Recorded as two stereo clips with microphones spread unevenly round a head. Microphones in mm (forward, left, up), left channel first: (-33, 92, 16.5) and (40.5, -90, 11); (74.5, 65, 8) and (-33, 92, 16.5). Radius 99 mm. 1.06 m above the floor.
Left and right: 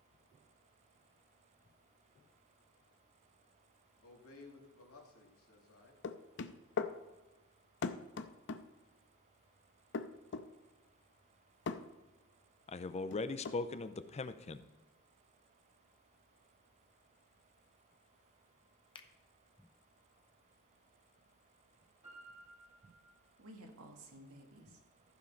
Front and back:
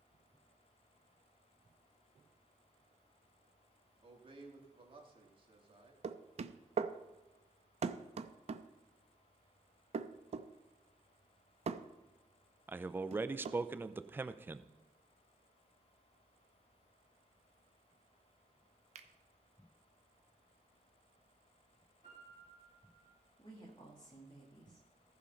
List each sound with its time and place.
4.0 s a man speaking: 125° left, 2.5 m
6.0 s knocking: 145° left, 0.6 m
12.7 s a man speaking: 105° left, 0.5 m
18.9 s a finger snap: 175° left, 0.7 m
22.0 s a piano: 125° right, 4.5 m
23.4 s a woman speaking: 80° right, 1.8 m